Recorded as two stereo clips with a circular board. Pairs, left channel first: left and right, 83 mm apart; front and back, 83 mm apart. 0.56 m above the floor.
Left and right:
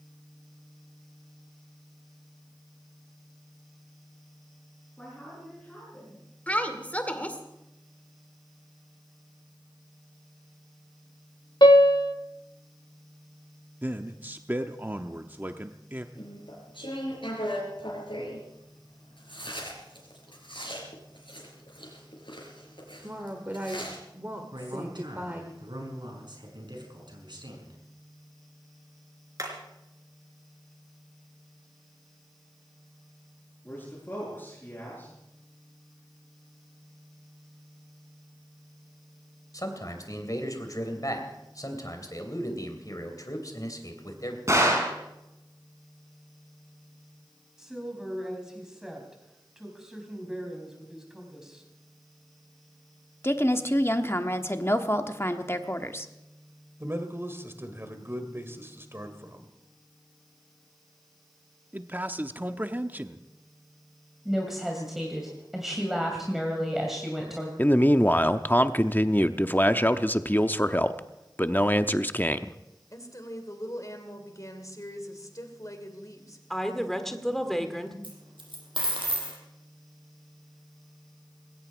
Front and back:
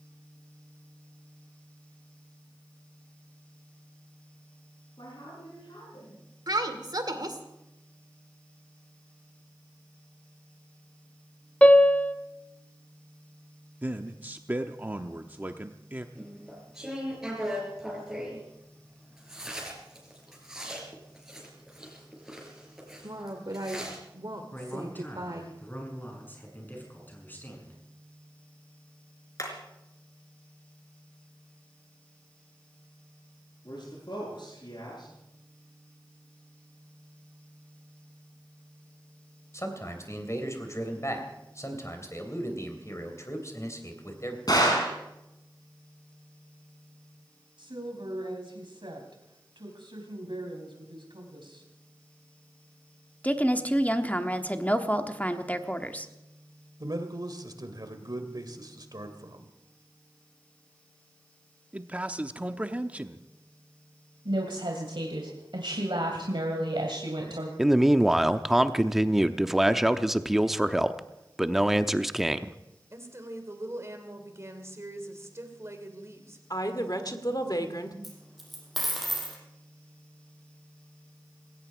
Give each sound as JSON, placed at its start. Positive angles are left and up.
{"t": 5.0, "sound": "a woman speaking", "azimuth_deg": 10, "distance_m": 6.5}
{"t": 6.5, "sound": "a woman speaking", "azimuth_deg": 160, "distance_m": 2.0}
{"t": 11.6, "sound": "a piano", "azimuth_deg": 75, "distance_m": 1.0}
{"t": 13.8, "sound": "a man speaking", "azimuth_deg": -130, "distance_m": 0.7}
{"t": 16.1, "sound": "chewing", "azimuth_deg": 95, "distance_m": 5.0}
{"t": 23.0, "sound": "a woman speaking", "azimuth_deg": -150, "distance_m": 1.6}
{"t": 24.5, "sound": "a man speaking", "azimuth_deg": -65, "distance_m": 6.0}
{"t": 29.4, "sound": "hammering", "azimuth_deg": -45, "distance_m": 4.5}
{"t": 33.6, "sound": "a man speaking", "azimuth_deg": 25, "distance_m": 8.5}
{"t": 39.5, "sound": "a man speaking", "azimuth_deg": 50, "distance_m": 3.0}
{"t": 44.5, "sound": "a gunshot", "azimuth_deg": -35, "distance_m": 4.5}
{"t": 47.6, "sound": "a woman speaking", "azimuth_deg": -170, "distance_m": 4.5}
{"t": 53.2, "sound": "a woman speaking", "azimuth_deg": 60, "distance_m": 1.1}
{"t": 56.8, "sound": "a man speaking", "azimuth_deg": -150, "distance_m": 2.0}
{"t": 61.7, "sound": "a man speaking", "azimuth_deg": -125, "distance_m": 0.8}
{"t": 64.2, "sound": "a woman speaking", "azimuth_deg": -175, "distance_m": 2.5}
{"t": 67.6, "sound": "a man speaking", "azimuth_deg": 100, "distance_m": 0.6}
{"t": 72.9, "sound": "a woman speaking", "azimuth_deg": 130, "distance_m": 2.5}
{"t": 76.5, "sound": "a woman speaking", "azimuth_deg": 5, "distance_m": 1.8}
{"t": 78.0, "sound": "a dropped coin", "azimuth_deg": -90, "distance_m": 5.5}